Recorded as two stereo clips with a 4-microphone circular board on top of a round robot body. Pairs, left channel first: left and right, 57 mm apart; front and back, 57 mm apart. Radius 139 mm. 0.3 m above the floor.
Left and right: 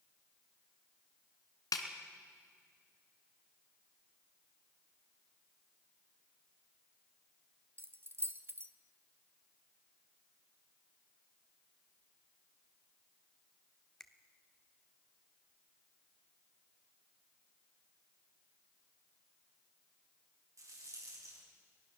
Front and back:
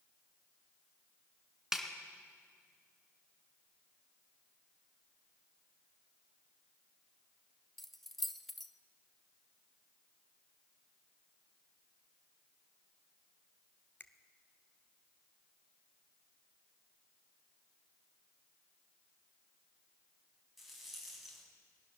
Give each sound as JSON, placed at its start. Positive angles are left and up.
{"t": 1.7, "sound": "a snare drum", "azimuth_deg": 95, "distance_m": 1.9}
{"t": 7.8, "sound": "keys jangling", "azimuth_deg": -85, "distance_m": 1.2}
{"t": 14.0, "sound": "a finger snap", "azimuth_deg": 20, "distance_m": 1.2}
{"t": 20.6, "sound": "a rattle", "azimuth_deg": -95, "distance_m": 4.5}